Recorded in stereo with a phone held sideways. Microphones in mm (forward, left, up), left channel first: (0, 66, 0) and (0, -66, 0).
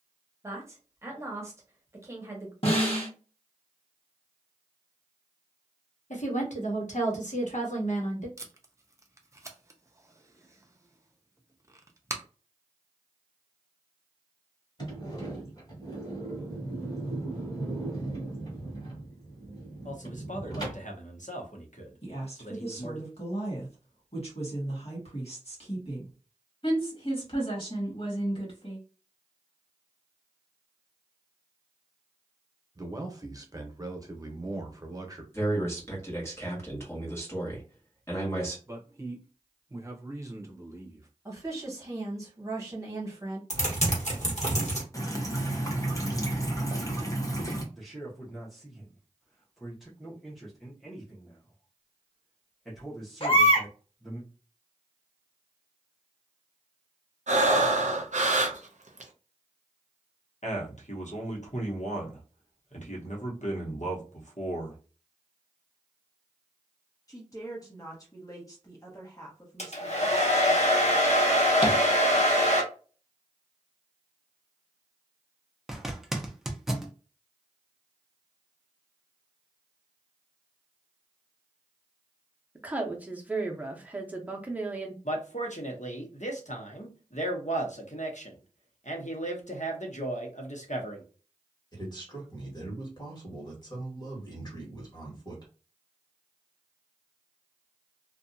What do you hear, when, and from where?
0.4 s a man speaking: 20° right (ahead or behind), 1.1 m
2.6 s a snare drum: 50° left (ahead or behind), 1.1 m
6.1 s a woman speaking: 65° left (ahead or behind), 1.0 m
8.4 s tape being pulled: 25° right (ahead or behind), 0.5 m
14.8 s a sliding door: 35° left (ahead or behind), 1.3 m
19.9 s a man speaking: 70° left (ahead or behind), 0.8 m
22.0 s a woman speaking: 50° left (ahead or behind), 1.6 m
26.6 s a woman speaking: 40° left (ahead or behind), 1.7 m
32.8 s a man speaking: 25° right (ahead or behind), 0.8 m
35.3 s a man speaking: 20° left (ahead or behind), 1.4 m
38.7 s a man speaking: 25° right (ahead or behind), 0.8 m
41.2 s a woman speaking: 25° right (ahead or behind), 1.3 m
43.5 s typing on a keyboard: 60° left (ahead or behind), 1.1 m
44.9 s dripping: 25° left (ahead or behind), 0.6 m
47.8 s a man speaking: centre (ahead or behind), 1.0 m
53.2 s a baby crying: 45° left (ahead or behind), 0.8 m
57.3 s breathing: 65° right (ahead or behind), 0.6 m
60.4 s a man speaking: 65° left (ahead or behind), 1.0 m
67.1 s a woman speaking: 25° left (ahead or behind), 1.1 m
69.6 s a hair dryer: 60° left (ahead or behind), 0.9 m
71.6 s tapping: 35° left (ahead or behind), 0.8 m
75.7 s a zipper: 5° right (ahead or behind), 0.6 m
82.5 s a woman speaking: 10° right (ahead or behind), 0.7 m
85.0 s a man speaking: 65° left (ahead or behind), 0.8 m
91.7 s a man speaking: 30° left (ahead or behind), 1.5 m